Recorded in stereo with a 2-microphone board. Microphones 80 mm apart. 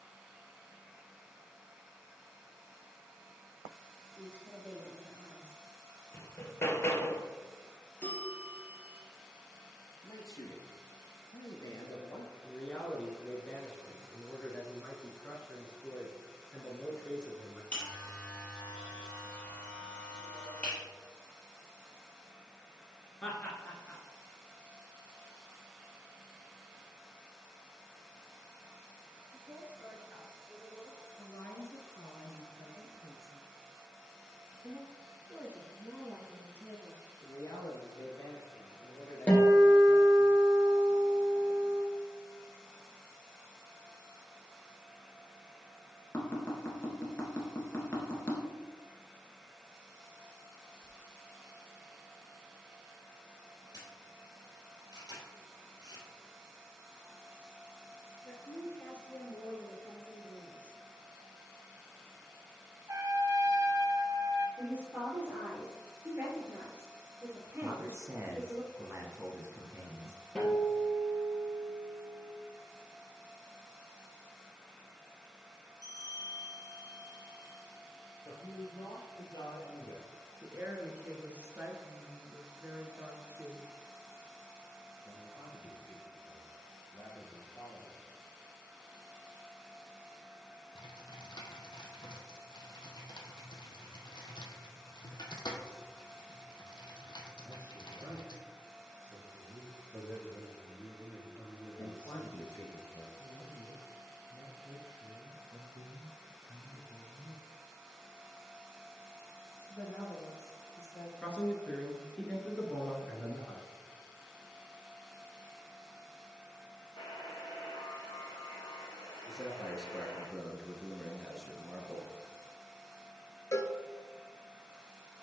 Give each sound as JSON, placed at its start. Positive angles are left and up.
{"t": 4.2, "sound": "a woman speaking", "side_deg": -10, "distance_m": 2.5}
{"t": 6.1, "sound": "hammering", "side_deg": 35, "distance_m": 0.9}
{"t": 8.0, "sound": "a bell", "side_deg": 15, "distance_m": 2.5}
{"t": 10.0, "sound": "a man speaking", "side_deg": 45, "distance_m": 1.9}
{"t": 12.4, "sound": "a man speaking", "side_deg": 10, "distance_m": 1.1}
{"t": 17.7, "sound": "a buzzer", "side_deg": 15, "distance_m": 3.0}
{"t": 23.2, "sound": "laughter", "side_deg": 15, "distance_m": 1.7}
{"t": 29.3, "sound": "a woman speaking", "side_deg": -20, "distance_m": 1.4}
{"t": 31.2, "sound": "a woman speaking", "side_deg": 30, "distance_m": 1.3}
{"t": 34.6, "sound": "a woman speaking", "side_deg": -15, "distance_m": 1.1}
{"t": 37.2, "sound": "a man speaking", "side_deg": 40, "distance_m": 1.6}
{"t": 39.3, "sound": "a guitar", "side_deg": 15, "distance_m": 1.4}
{"t": 46.1, "sound": "tapping", "side_deg": 30, "distance_m": 1.4}
{"t": 50.8, "sound": "a whoosh", "side_deg": -20, "distance_m": 1.0}
{"t": 53.7, "sound": "a camera shutter", "side_deg": 55, "distance_m": 3.0}
{"t": 58.2, "sound": "a woman speaking", "side_deg": 25, "distance_m": 1.5}
{"t": 62.9, "sound": "a trumpet", "side_deg": -45, "distance_m": 1.0}
{"t": 64.6, "sound": "a woman speaking", "side_deg": -25, "distance_m": 2.5}
{"t": 67.6, "sound": "a man speaking", "side_deg": -35, "distance_m": 1.3}
{"t": 70.3, "sound": "a guitar", "side_deg": 5, "distance_m": 3.0}
{"t": 75.8, "sound": "a bell", "side_deg": -60, "distance_m": 2.0}
{"t": 78.2, "sound": "a man speaking", "side_deg": 50, "distance_m": 1.9}
{"t": 80.4, "sound": "a woman speaking", "side_deg": -25, "distance_m": 1.2}
{"t": 85.0, "sound": "a man speaking", "side_deg": 35, "distance_m": 1.9}
{"t": 90.8, "sound": "typing on a keyboard", "side_deg": 70, "distance_m": 1.2}
{"t": 97.4, "sound": "a man speaking", "side_deg": -30, "distance_m": 2.0}
{"t": 101.8, "sound": "a man speaking", "side_deg": 35, "distance_m": 1.4}
{"t": 103.2, "sound": "a man speaking", "side_deg": -35, "distance_m": 1.3}
{"t": 109.6, "sound": "a woman speaking", "side_deg": 35, "distance_m": 1.9}
{"t": 111.2, "sound": "a man speaking", "side_deg": 15, "distance_m": 1.4}
{"t": 117.0, "sound": "a buzzer", "side_deg": 70, "distance_m": 2.5}
{"t": 119.3, "sound": "a man speaking", "side_deg": 0, "distance_m": 1.4}
{"t": 123.5, "sound": "a cowbell", "side_deg": 35, "distance_m": 0.6}